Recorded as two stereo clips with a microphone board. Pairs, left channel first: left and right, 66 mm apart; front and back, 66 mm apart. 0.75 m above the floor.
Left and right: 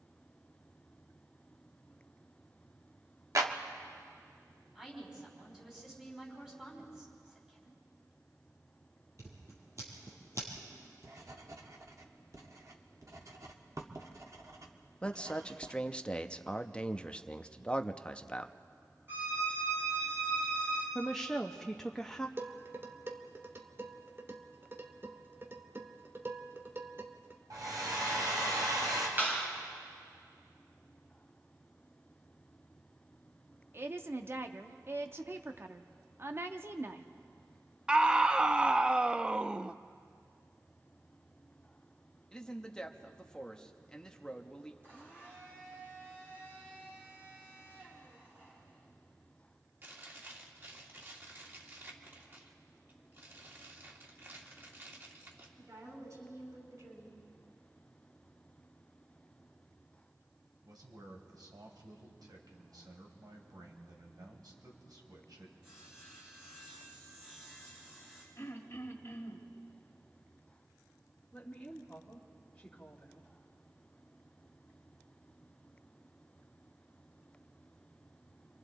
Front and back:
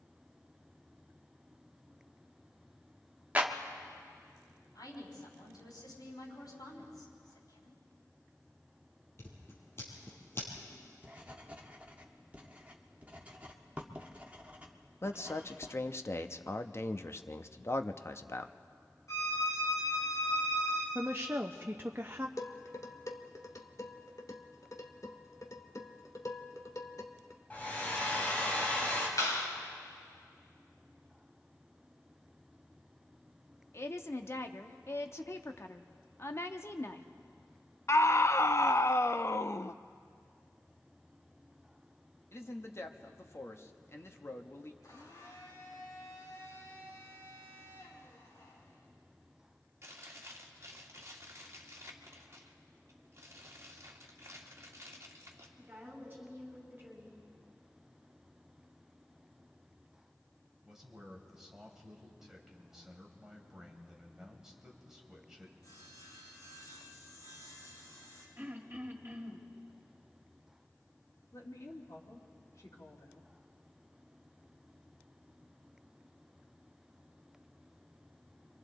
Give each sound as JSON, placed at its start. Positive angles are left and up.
{"t": 3.4, "sound": "a clap", "azimuth_deg": -115, "distance_m": 1.2}
{"t": 4.8, "sound": "a woman speaking", "azimuth_deg": -10, "distance_m": 5.5}
{"t": 9.2, "sound": "scissors", "azimuth_deg": -50, "distance_m": 5.5}
{"t": 10.5, "sound": "writing", "azimuth_deg": -115, "distance_m": 1.6}
{"t": 15.0, "sound": "a man speaking", "azimuth_deg": 20, "distance_m": 0.7}
{"t": 19.1, "sound": "a violin", "azimuth_deg": -35, "distance_m": 6.5}
{"t": 20.9, "sound": "a woman speaking", "azimuth_deg": 175, "distance_m": 0.7}
{"t": 22.4, "sound": "dishes clattering", "azimuth_deg": -35, "distance_m": 1.2}
{"t": 27.5, "sound": "a hair dryer", "azimuth_deg": -70, "distance_m": 4.0}
{"t": 29.2, "sound": "a clap", "azimuth_deg": -30, "distance_m": 4.0}
{"t": 33.7, "sound": "a woman speaking", "azimuth_deg": -45, "distance_m": 1.0}
{"t": 37.9, "sound": "a scream", "azimuth_deg": -20, "distance_m": 0.6}
{"t": 42.3, "sound": "a man speaking", "azimuth_deg": 15, "distance_m": 1.2}
{"t": 44.8, "sound": "a blender", "azimuth_deg": -35, "distance_m": 5.0}
{"t": 49.8, "sound": "chewing", "azimuth_deg": -140, "distance_m": 1.9}
{"t": 55.6, "sound": "a woman speaking", "azimuth_deg": -120, "distance_m": 6.0}
{"t": 60.6, "sound": "a man speaking", "azimuth_deg": -95, "distance_m": 3.0}
{"t": 65.6, "sound": "sawing", "azimuth_deg": -15, "distance_m": 5.5}
{"t": 68.4, "sound": "throat clearing", "azimuth_deg": 130, "distance_m": 1.8}
{"t": 71.3, "sound": "a woman speaking", "azimuth_deg": 15, "distance_m": 2.0}